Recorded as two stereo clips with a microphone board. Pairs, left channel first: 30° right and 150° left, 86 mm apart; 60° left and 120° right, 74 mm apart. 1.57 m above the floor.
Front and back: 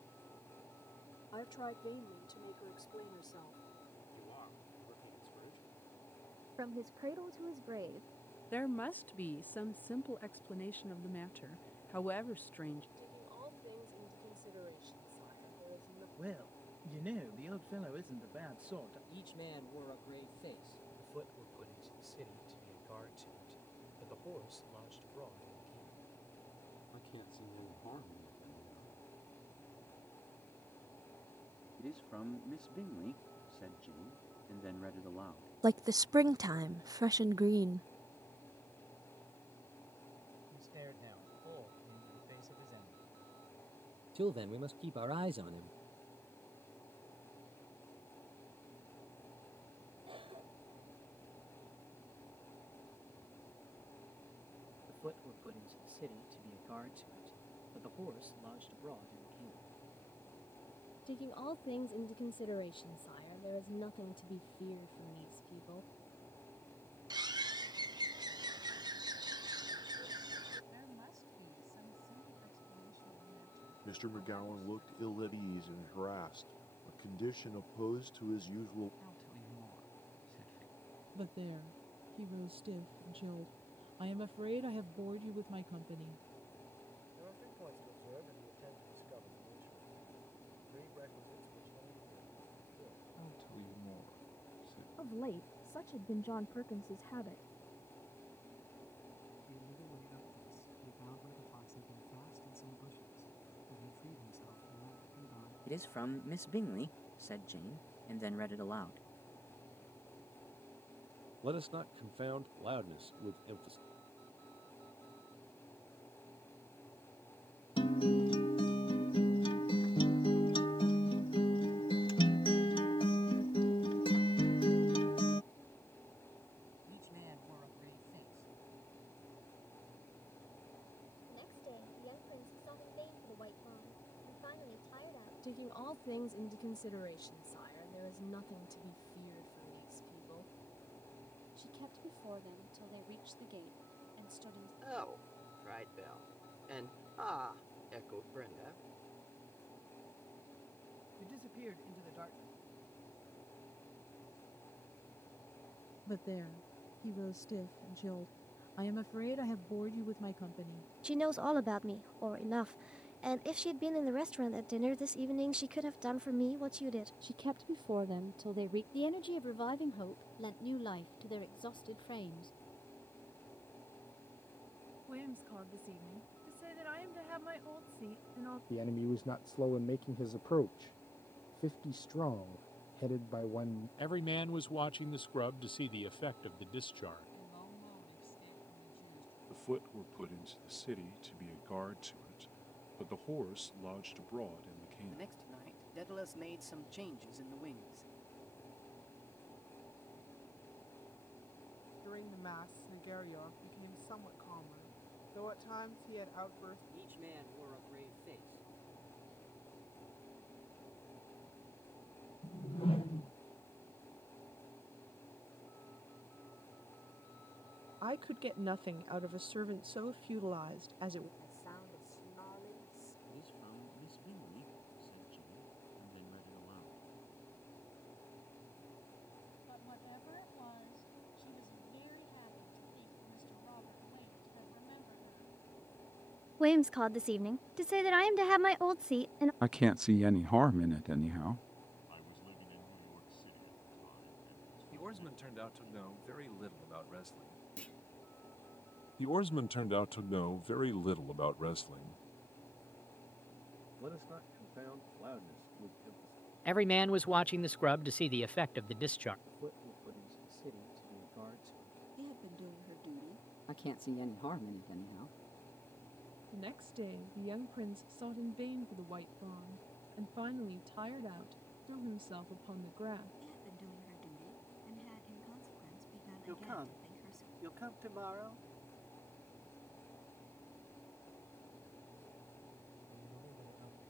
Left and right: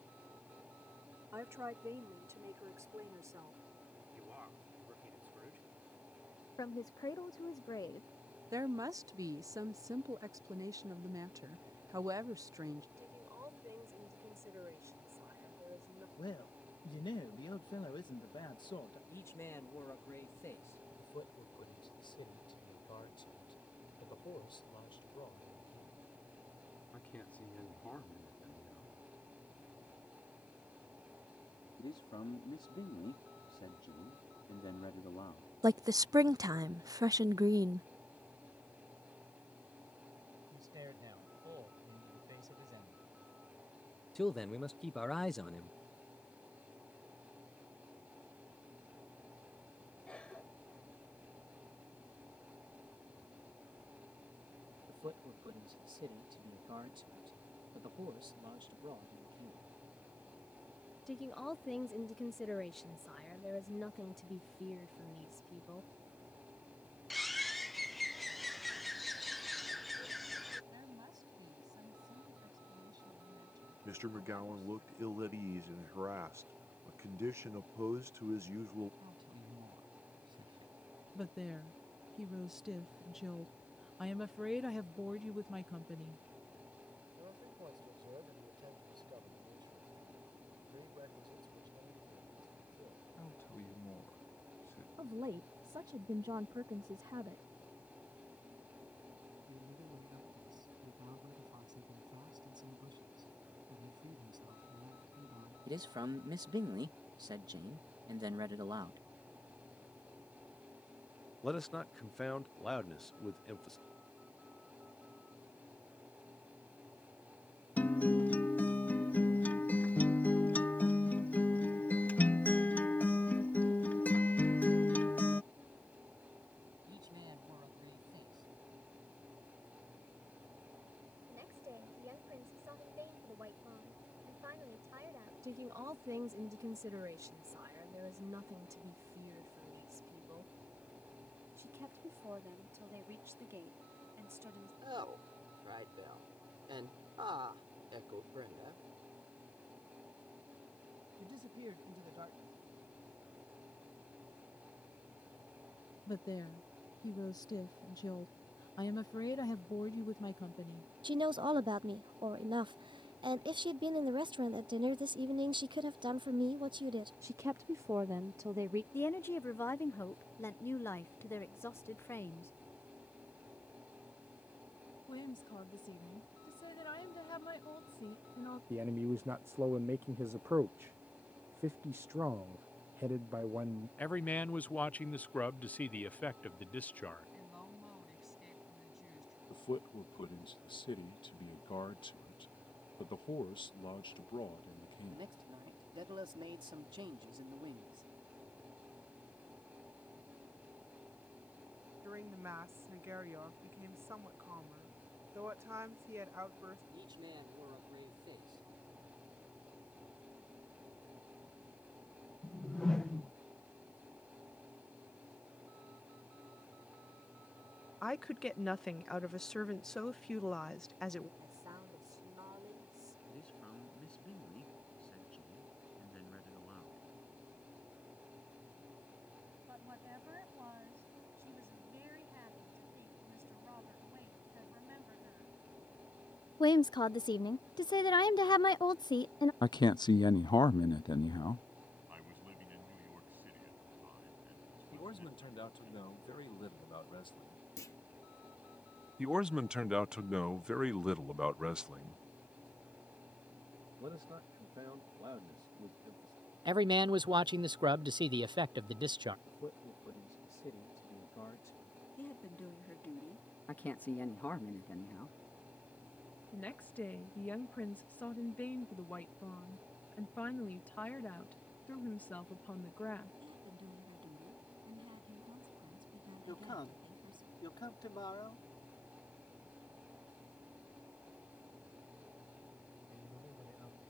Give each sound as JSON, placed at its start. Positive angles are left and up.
{"t": 1.3, "sound": "a woman speaking", "azimuth_deg": -65}
{"t": 4.1, "sound": "a man speaking", "azimuth_deg": -55}
{"t": 6.6, "sound": "a woman speaking", "azimuth_deg": 100}
{"t": 8.5, "sound": "a woman speaking", "azimuth_deg": -95}
{"t": 13.0, "sound": "a woman speaking", "azimuth_deg": -175}
{"t": 16.2, "sound": "a man speaking", "azimuth_deg": 75}
{"t": 19.1, "sound": "a man speaking", "azimuth_deg": 5}
{"t": 21.0, "sound": "a man speaking", "azimuth_deg": 65}
{"t": 26.9, "sound": "a man speaking", "azimuth_deg": -10}
{"t": 31.8, "sound": "a man speaking", "azimuth_deg": 50}
{"t": 35.6, "sound": "a woman speaking", "azimuth_deg": -160}
{"t": 40.5, "sound": "a man speaking", "azimuth_deg": -160}
{"t": 44.1, "sound": "a man speaking", "azimuth_deg": 145}
{"t": 50.1, "sound": "a cough", "azimuth_deg": 135}
{"t": 54.9, "sound": "a man speaking", "azimuth_deg": -135}
{"t": 61.1, "sound": "a woman speaking", "azimuth_deg": -25}
{"t": 67.1, "sound": "a bird", "azimuth_deg": 150}
{"t": 70.7, "sound": "a woman speaking", "azimuth_deg": -155}
{"t": 73.8, "sound": "a man speaking", "azimuth_deg": -65}
{"t": 79.0, "sound": "a man speaking", "azimuth_deg": -110}
{"t": 81.2, "sound": "a woman speaking", "azimuth_deg": 155}
{"t": 87.2, "sound": "a man speaking", "azimuth_deg": -145}
{"t": 93.2, "sound": "a man speaking", "azimuth_deg": 0}
{"t": 95.0, "sound": "a woman speaking", "azimuth_deg": -85}
{"t": 99.5, "sound": "a man speaking", "azimuth_deg": -90}
{"t": 105.7, "sound": "a man speaking", "azimuth_deg": -90}
{"t": 111.4, "sound": "a man speaking", "azimuth_deg": 145}
{"t": 117.8, "sound": "a guitar", "azimuth_deg": -10}
{"t": 126.9, "sound": "a man speaking", "azimuth_deg": -150}
{"t": 131.3, "sound": "a woman speaking", "azimuth_deg": -65}
{"t": 135.4, "sound": "a woman speaking", "azimuth_deg": -70}
{"t": 141.6, "sound": "a woman speaking", "azimuth_deg": -175}
{"t": 144.8, "sound": "a woman speaking", "azimuth_deg": -130}
{"t": 151.2, "sound": "a man speaking", "azimuth_deg": -135}
{"t": 156.1, "sound": "a woman speaking", "azimuth_deg": 25}
{"t": 161.0, "sound": "a woman speaking", "azimuth_deg": -130}
{"t": 167.2, "sound": "a woman speaking", "azimuth_deg": -175}
{"t": 168.9, "sound": "a woman speaking", "azimuth_deg": 0}
{"t": 175.1, "sound": "a woman speaking", "azimuth_deg": 80}
{"t": 178.7, "sound": "a man speaking", "azimuth_deg": -65}
{"t": 184.0, "sound": "a man speaking", "azimuth_deg": -10}
{"t": 187.3, "sound": "a woman speaking", "azimuth_deg": -35}
{"t": 189.5, "sound": "a man speaking", "azimuth_deg": 65}
{"t": 195.1, "sound": "a man speaking", "azimuth_deg": -120}
{"t": 202.0, "sound": "a woman speaking", "azimuth_deg": -65}
{"t": 206.9, "sound": "a man speaking", "azimuth_deg": -140}
{"t": 212.4, "sound": "a whoosh", "azimuth_deg": -25}
{"t": 218.0, "sound": "a woman speaking", "azimuth_deg": 145}
{"t": 221.4, "sound": "a woman speaking", "azimuth_deg": -80}
{"t": 223.3, "sound": "a man speaking", "azimuth_deg": -20}
{"t": 229.7, "sound": "a woman speaking", "azimuth_deg": -60}
{"t": 236.6, "sound": "a woman speaking", "azimuth_deg": 70}
{"t": 239.6, "sound": "a man speaking", "azimuth_deg": 70}
{"t": 242.1, "sound": "a man speaking", "azimuth_deg": -55}
{"t": 244.9, "sound": "a man speaking", "azimuth_deg": 55}
{"t": 247.8, "sound": "a clunk", "azimuth_deg": 40}
{"t": 249.2, "sound": "a man speaking", "azimuth_deg": -40}
{"t": 254.0, "sound": "a man speaking", "azimuth_deg": -150}
{"t": 256.6, "sound": "a man speaking", "azimuth_deg": -105}
{"t": 259.5, "sound": "a man speaking", "azimuth_deg": 110}
{"t": 262.2, "sound": "a woman speaking", "azimuth_deg": 125}
{"t": 263.7, "sound": "a man speaking", "azimuth_deg": -10}
{"t": 266.5, "sound": "a woman speaking", "azimuth_deg": 130}
{"t": 273.4, "sound": "a woman speaking", "azimuth_deg": -115}
{"t": 276.5, "sound": "a man speaking", "azimuth_deg": 90}
{"t": 283.1, "sound": "a man speaking", "azimuth_deg": 140}